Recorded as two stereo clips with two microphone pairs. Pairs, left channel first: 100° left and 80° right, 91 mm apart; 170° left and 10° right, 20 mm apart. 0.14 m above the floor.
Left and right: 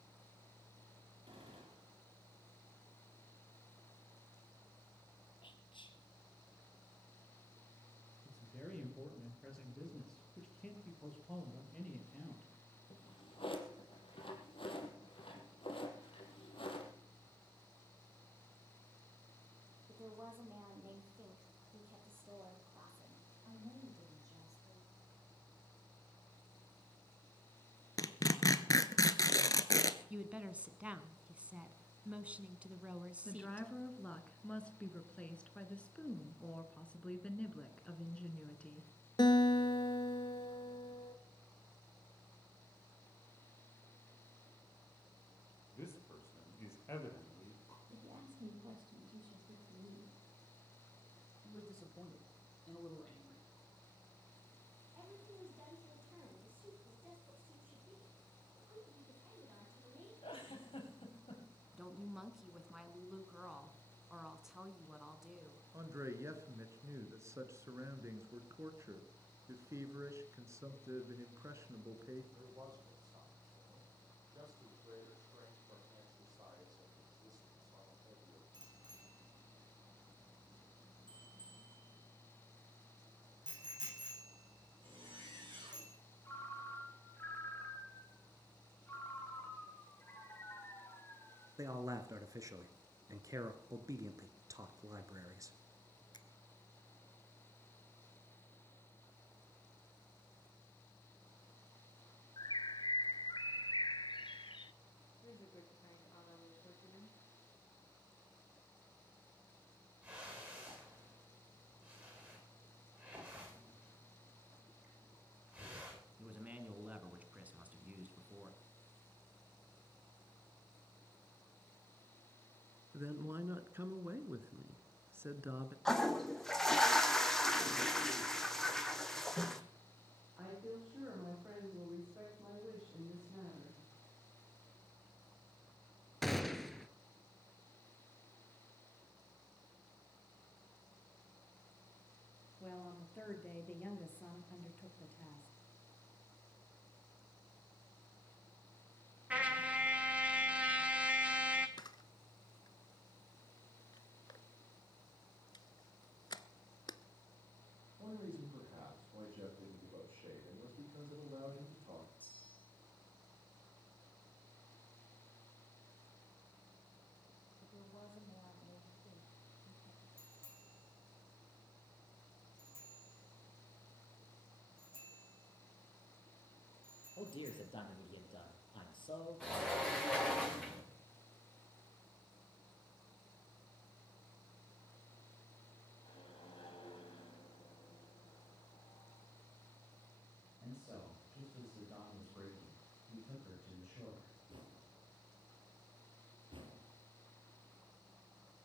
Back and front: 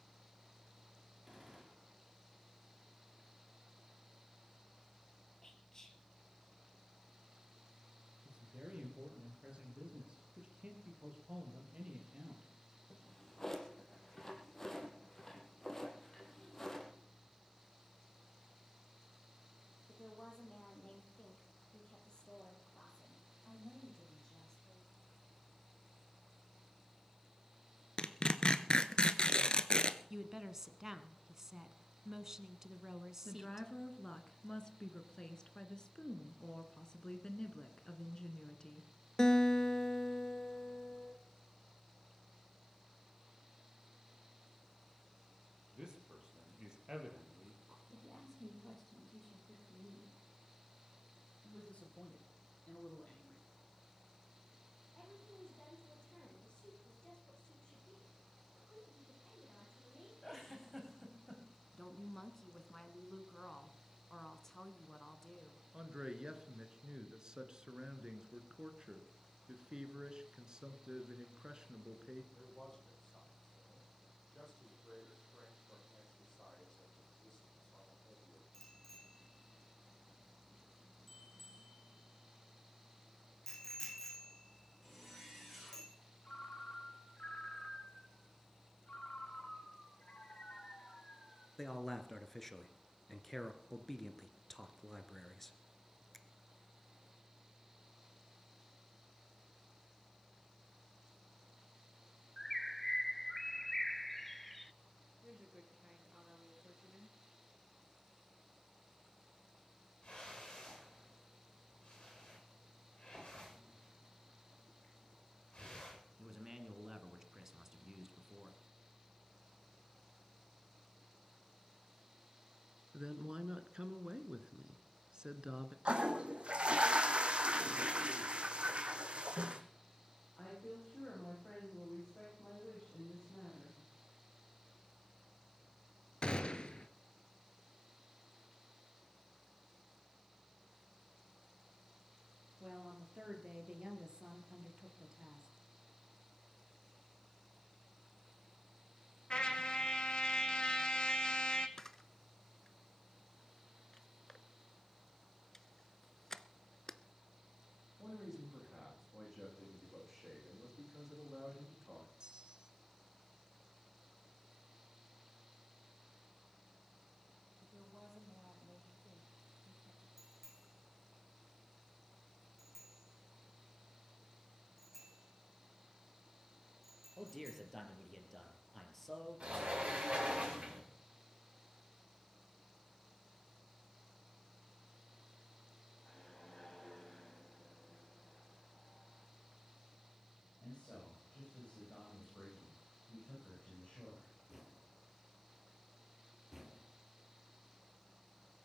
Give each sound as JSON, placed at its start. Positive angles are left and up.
{"t": 1.2, "sound": "a gunshot", "azimuth_deg": -85, "distance_m": 6.0}
{"t": 5.4, "sound": "whispering", "azimuth_deg": 110, "distance_m": 3.0}
{"t": 8.2, "sound": "a man speaking", "azimuth_deg": 20, "distance_m": 3.0}
{"t": 12.9, "sound": "a drawer", "azimuth_deg": 100, "distance_m": 3.0}
{"t": 19.9, "sound": "a woman speaking", "azimuth_deg": -145, "distance_m": 4.0}
{"t": 23.4, "sound": "a woman speaking", "azimuth_deg": -125, "distance_m": 7.5}
{"t": 28.0, "sound": "tearing paper", "azimuth_deg": 140, "distance_m": 1.0}
{"t": 30.1, "sound": "a woman speaking", "azimuth_deg": -40, "distance_m": 1.0}
{"t": 33.2, "sound": "a woman speaking", "azimuth_deg": 170, "distance_m": 1.8}
{"t": 39.2, "sound": "a guitar", "azimuth_deg": 115, "distance_m": 1.0}
{"t": 45.7, "sound": "a man speaking", "azimuth_deg": 40, "distance_m": 3.5}
{"t": 47.9, "sound": "a woman speaking", "azimuth_deg": -110, "distance_m": 6.5}
{"t": 51.4, "sound": "a man speaking", "azimuth_deg": 180, "distance_m": 4.0}
{"t": 55.0, "sound": "a woman speaking", "azimuth_deg": -150, "distance_m": 8.0}
{"t": 60.2, "sound": "a giggle", "azimuth_deg": 90, "distance_m": 6.0}
{"t": 61.7, "sound": "a woman speaking", "azimuth_deg": -155, "distance_m": 1.4}
{"t": 65.7, "sound": "a man speaking", "azimuth_deg": -45, "distance_m": 1.9}
{"t": 72.3, "sound": "a man speaking", "azimuth_deg": -125, "distance_m": 5.5}
{"t": 78.5, "sound": "a bicycle bell", "azimuth_deg": -120, "distance_m": 7.0}
{"t": 84.8, "sound": "a zipper", "azimuth_deg": -105, "distance_m": 9.0}
{"t": 86.2, "sound": "a ringtone", "azimuth_deg": 165, "distance_m": 1.8}
{"t": 91.6, "sound": "a man speaking", "azimuth_deg": -115, "distance_m": 1.6}
{"t": 96.1, "sound": "a finger snap", "azimuth_deg": 85, "distance_m": 1.4}
{"t": 102.4, "sound": "a bird", "azimuth_deg": 85, "distance_m": 0.5}
{"t": 105.2, "sound": "a woman speaking", "azimuth_deg": 55, "distance_m": 3.5}
{"t": 110.0, "sound": "a whoosh", "azimuth_deg": -155, "distance_m": 10.0}
{"t": 116.2, "sound": "a man speaking", "azimuth_deg": -45, "distance_m": 1.6}
{"t": 122.9, "sound": "a woman speaking", "azimuth_deg": -35, "distance_m": 1.4}
{"t": 125.8, "sound": "a toilet flushing", "azimuth_deg": 10, "distance_m": 1.2}
{"t": 130.4, "sound": "a woman speaking", "azimuth_deg": -145, "distance_m": 8.0}
{"t": 136.2, "sound": "a gunshot", "azimuth_deg": -170, "distance_m": 1.0}
{"t": 142.6, "sound": "a woman speaking", "azimuth_deg": 30, "distance_m": 2.5}
{"t": 149.3, "sound": "a trumpet", "azimuth_deg": -150, "distance_m": 1.2}
{"t": 151.8, "sound": "a camera shutter", "azimuth_deg": 115, "distance_m": 0.7}
{"t": 158.0, "sound": "a man speaking", "azimuth_deg": -100, "distance_m": 7.5}
{"t": 162.2, "sound": "a bell", "azimuth_deg": 30, "distance_m": 3.0}
{"t": 167.6, "sound": "a woman speaking", "azimuth_deg": 75, "distance_m": 5.5}
{"t": 170.2, "sound": "a bicycle bell", "azimuth_deg": -95, "distance_m": 6.0}
{"t": 177.2, "sound": "a man speaking", "azimuth_deg": 90, "distance_m": 3.5}
{"t": 179.4, "sound": "a sliding door", "azimuth_deg": 15, "distance_m": 5.0}
{"t": 186.1, "sound": "a whoosh", "azimuth_deg": 105, "distance_m": 4.5}
{"t": 190.6, "sound": "a man speaking", "azimuth_deg": -155, "distance_m": 9.0}
{"t": 194.5, "sound": "knocking", "azimuth_deg": -90, "distance_m": 2.5}